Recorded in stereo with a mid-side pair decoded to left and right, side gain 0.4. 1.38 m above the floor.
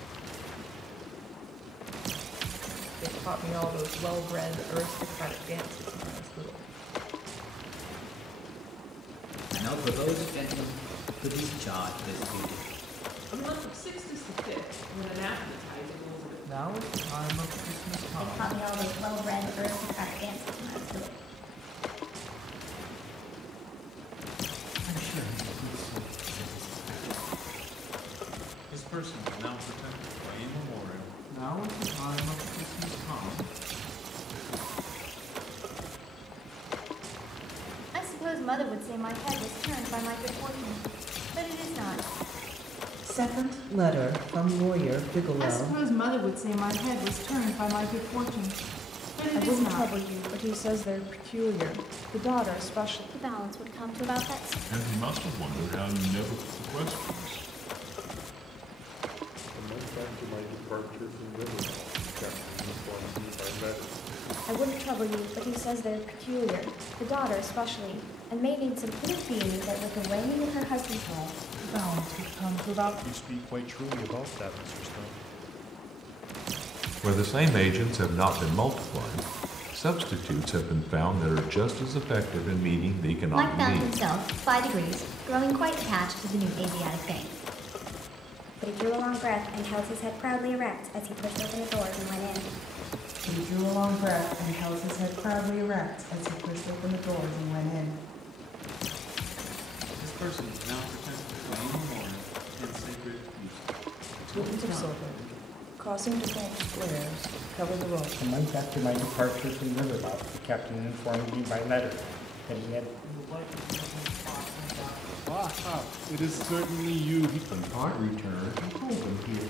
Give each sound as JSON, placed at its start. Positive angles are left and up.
{"t": 3.0, "sound": "a woman speaking", "azimuth_deg": -35, "distance_m": 0.6}
{"t": 9.5, "sound": "a man speaking", "azimuth_deg": 70, "distance_m": 1.1}
{"t": 13.3, "sound": "a woman speaking", "azimuth_deg": 70, "distance_m": 1.1}
{"t": 16.4, "sound": "a man speaking", "azimuth_deg": -40, "distance_m": 0.7}
{"t": 18.2, "sound": "a woman speaking", "azimuth_deg": 70, "distance_m": 0.9}
{"t": 24.9, "sound": "a man speaking", "azimuth_deg": 70, "distance_m": 0.9}
{"t": 28.7, "sound": "a man speaking", "azimuth_deg": 70, "distance_m": 0.8}
{"t": 31.3, "sound": "a man speaking", "azimuth_deg": 60, "distance_m": 0.9}
{"t": 37.9, "sound": "a woman speaking", "azimuth_deg": -45, "distance_m": 0.7}
{"t": 43.0, "sound": "a woman speaking", "azimuth_deg": -50, "distance_m": 0.7}
{"t": 45.4, "sound": "a woman speaking", "azimuth_deg": 65, "distance_m": 1.0}
{"t": 49.4, "sound": "a woman speaking", "azimuth_deg": 35, "distance_m": 0.6}
{"t": 53.1, "sound": "a woman speaking", "azimuth_deg": -20, "distance_m": 0.6}
{"t": 54.7, "sound": "a man speaking", "azimuth_deg": -35, "distance_m": 0.7}
{"t": 59.6, "sound": "a man speaking", "azimuth_deg": 70, "distance_m": 0.6}
{"t": 64.5, "sound": "a woman speaking", "azimuth_deg": 50, "distance_m": 0.6}
{"t": 69.0, "sound": "a woman speaking", "azimuth_deg": 60, "distance_m": 0.8}
{"t": 71.6, "sound": "a woman speaking", "azimuth_deg": -40, "distance_m": 0.7}
{"t": 73.0, "sound": "a man speaking", "azimuth_deg": 25, "distance_m": 0.5}
{"t": 77.0, "sound": "a man speaking", "azimuth_deg": -30, "distance_m": 0.7}
{"t": 83.3, "sound": "a woman speaking", "azimuth_deg": -50, "distance_m": 0.7}
{"t": 88.6, "sound": "a woman speaking", "azimuth_deg": 55, "distance_m": 0.6}
{"t": 93.3, "sound": "a woman speaking", "azimuth_deg": 65, "distance_m": 0.9}
{"t": 100.0, "sound": "a man speaking", "azimuth_deg": 70, "distance_m": 0.9}
{"t": 104.3, "sound": "a woman speaking", "azimuth_deg": -20, "distance_m": 0.5}
{"t": 108.2, "sound": "a man speaking", "azimuth_deg": 45, "distance_m": 0.6}
{"t": 113.0, "sound": "a man speaking", "azimuth_deg": 55, "distance_m": 0.8}
{"t": 115.3, "sound": "a man speaking", "azimuth_deg": -15, "distance_m": 0.6}
{"t": 117.5, "sound": "a man speaking", "azimuth_deg": 70, "distance_m": 1.0}